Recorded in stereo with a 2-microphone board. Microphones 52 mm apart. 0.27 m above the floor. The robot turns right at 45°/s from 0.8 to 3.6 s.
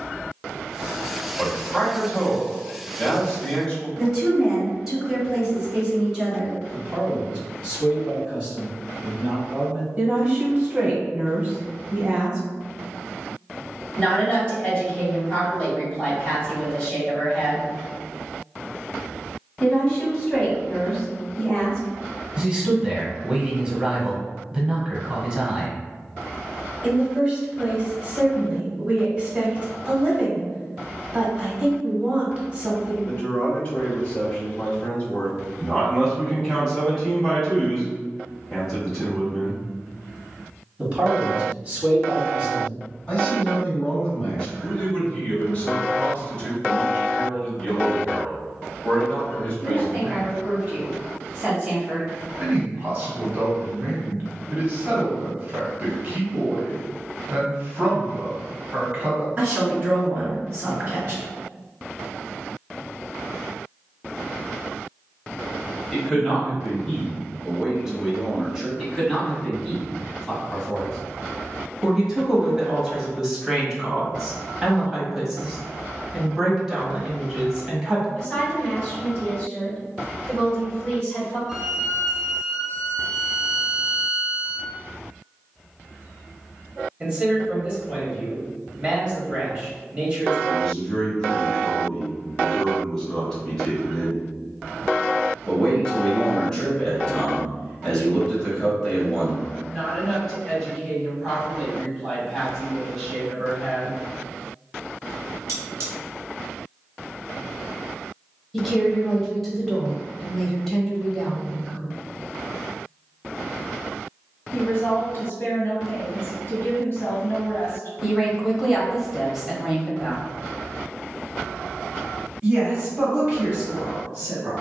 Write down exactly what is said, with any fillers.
A cracker total. That's the actual. The two men took their places facing each other. The Parliament, swayed by custom, would not augment. Did I shoot straight, nurse? He asked. Not enough to educate him properly, replied Patsy with a shake of her head. Did I shoot straight, nurse? He asked. As he stood there, waiting his arrival, the knocker caught his eye. In the first place, certainly, we expect a living. But I think we want something. The derogatory reception of my friend's work. Not unless we can count seventeen by twos, answered the Tin Woodman. The Parliament, swayed by custom. I see nothing wrong with Max. Truly would he of himself constitute the much heralded Yellow Peril, were it not for his presence. I think I reproved you, said Sanford. Any possible doubt remained. It is settled, in fact, to keep away, and from the Arcana. I shall be drawn one, sobbed Ketch. It could not have been he. But wait until we go on our trip. It could not have been he, thought Carforth. For he took away the altars of the strange gods, and the high places, and brake down the images, and cut. Beside the mast Medea stood. The golden fleece had fallen. Considered from this point of view, man is the branch, nature is the... It was a very pretty colony. Durban was not to be taken in. But wait until we go on our trip, added Tom, as he looked at the cup they had won. Not enough to educate him properly, replied Patsy with a shake of her head. He carried her lightly to the door and laid her tenderly down on the coat. He resolved to spare no pains, to give himself no rest. He ran quickly up the steps and rang the bell. Yes, but look here, Squirrel, said Rob.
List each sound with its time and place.
1.4 s a man speaking: 35° right (ahead or behind), 1.3 m; by 3.9 s 15° left (ahead or behind), 1.3 m
4.0 s a woman speaking: 10° right (ahead or behind), 1.3 m
6.7 s a man speaking: 25° right (ahead or behind), 1.4 m
10.0 s a woman speaking: 25° right (ahead or behind), 1.1 m
14.0 s a woman speaking: 15° left (ahead or behind), 1.8 m
19.6 s a woman speaking: 15° left (ahead or behind), 1.7 m
22.4 s a man speaking: 25° right (ahead or behind), 1.3 m
26.8 s a woman speaking: 30° right (ahead or behind), 1.0 m
33.0 s a man speaking: 20° left (ahead or behind), 1.2 m
35.6 s a man speaking: 5° left (ahead or behind), 1.5 m
40.8 s a man speaking: 30° right (ahead or behind), 1.3 m
43.1 s a man speaking: 15° left (ahead or behind), 1.5 m
44.6 s a man speaking: 25° left (ahead or behind), 1.6 m
49.6 s a woman speaking: 25° right (ahead or behind), 1.2 m
52.4 s a man speaking: 40° right (ahead or behind), 1.4 m
59.4 s a woman speaking: 25° right (ahead or behind), 2.0 m
65.9 s a man speaking: 10° left (ahead or behind), 1.0 m
67.4 s a man speaking: 10° right (ahead or behind), 0.9 m
68.8 s a man speaking: 5° left (ahead or behind), 1.5 m
71.8 s a woman speaking: 10° right (ahead or behind), 1.2 m
78.2 s a woman speaking: 20° left (ahead or behind), 1.7 m
81.5 s a violin: 10° right (ahead or behind), 0.6 m
87.0 s a man speaking: 25° right (ahead or behind), 1.3 m
90.5 s a man speaking: 5° left (ahead or behind), 1.4 m
95.5 s a man speaking: 10° left (ahead or behind), 1.0 m
99.7 s a woman speaking: centre (ahead or behind), 2.0 m
105.5 s cutlery clinking: 60° right (ahead or behind), 1.2 m
108.5 s a woman speaking: 5° left (ahead or behind), 0.9 m
114.5 s a woman speaking: 45° left (ahead or behind), 1.5 m
118.0 s a woman speaking: 10° right (ahead or behind), 1.2 m
122.4 s a woman speaking: 35° right (ahead or behind), 1.7 m